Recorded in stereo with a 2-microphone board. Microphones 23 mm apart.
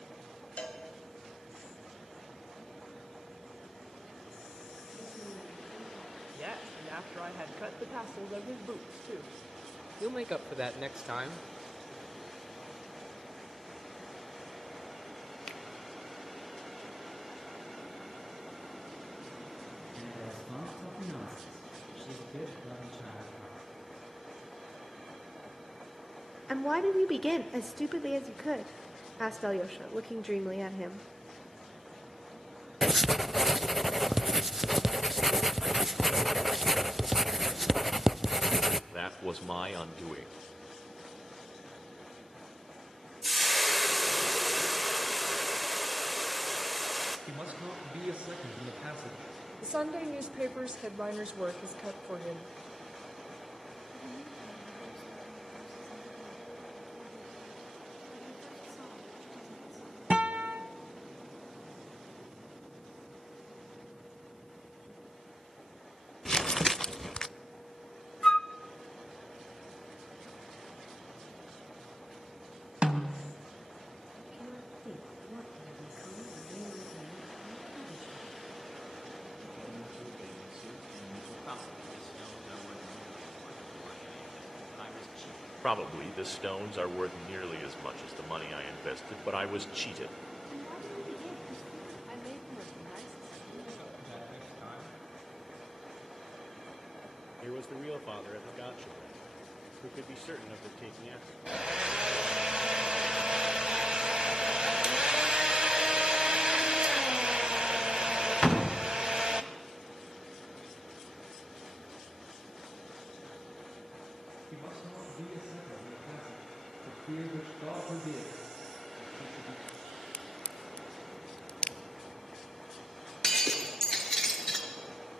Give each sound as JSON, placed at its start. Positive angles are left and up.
{"t": 0.6, "sound": "a cowbell", "side_deg": 70, "distance_m": 3.5}
{"t": 5.0, "sound": "a woman speaking", "side_deg": 45, "distance_m": 8.0}
{"t": 6.3, "sound": "a woman speaking", "side_deg": -45, "distance_m": 1.3}
{"t": 10.0, "sound": "a man speaking", "side_deg": -30, "distance_m": 1.1}
{"t": 15.5, "sound": "a finger snap", "side_deg": 15, "distance_m": 1.1}
{"t": 19.9, "sound": "a man speaking", "side_deg": 25, "distance_m": 7.5}
{"t": 26.5, "sound": "a woman speaking", "side_deg": 10, "distance_m": 0.9}
{"t": 32.8, "sound": "writing", "side_deg": -15, "distance_m": 0.5}
{"t": 38.9, "sound": "a man speaking", "side_deg": 25, "distance_m": 1.0}
{"t": 43.2, "sound": "frying", "side_deg": 5, "distance_m": 1.8}
{"t": 47.3, "sound": "a man speaking", "side_deg": -65, "distance_m": 5.0}
{"t": 49.6, "sound": "a woman speaking", "side_deg": -45, "distance_m": 1.6}
{"t": 53.9, "sound": "a woman speaking", "side_deg": 5, "distance_m": 4.5}
{"t": 60.1, "sound": "a guitar", "side_deg": -60, "distance_m": 1.3}
{"t": 66.2, "sound": "crumpling", "side_deg": 40, "distance_m": 0.5}
{"t": 68.2, "sound": "a flute", "side_deg": 35, "distance_m": 0.6}
{"t": 72.8, "sound": "a snare drum", "side_deg": -50, "distance_m": 2.5}
{"t": 74.3, "sound": "a woman speaking", "side_deg": -35, "distance_m": 5.0}
{"t": 79.4, "sound": "a man speaking", "side_deg": -30, "distance_m": 7.0}
{"t": 81.5, "sound": "a man speaking", "side_deg": 25, "distance_m": 4.0}
{"t": 85.6, "sound": "a man speaking", "side_deg": 0, "distance_m": 1.5}
{"t": 90.5, "sound": "a woman speaking", "side_deg": -40, "distance_m": 3.0}
{"t": 92.1, "sound": "a woman speaking", "side_deg": 10, "distance_m": 1.5}
{"t": 93.5, "sound": "a man speaking", "side_deg": -65, "distance_m": 4.0}
{"t": 97.4, "sound": "a man speaking", "side_deg": 35, "distance_m": 1.1}
{"t": 101.5, "sound": "a blender", "side_deg": -45, "distance_m": 1.6}
{"t": 108.4, "sound": "a door slam", "side_deg": 40, "distance_m": 3.0}
{"t": 114.5, "sound": "a man speaking", "side_deg": -35, "distance_m": 7.0}
{"t": 119.7, "sound": "a crack", "side_deg": 55, "distance_m": 0.5}
{"t": 123.2, "sound": "breaking glass", "side_deg": 25, "distance_m": 3.5}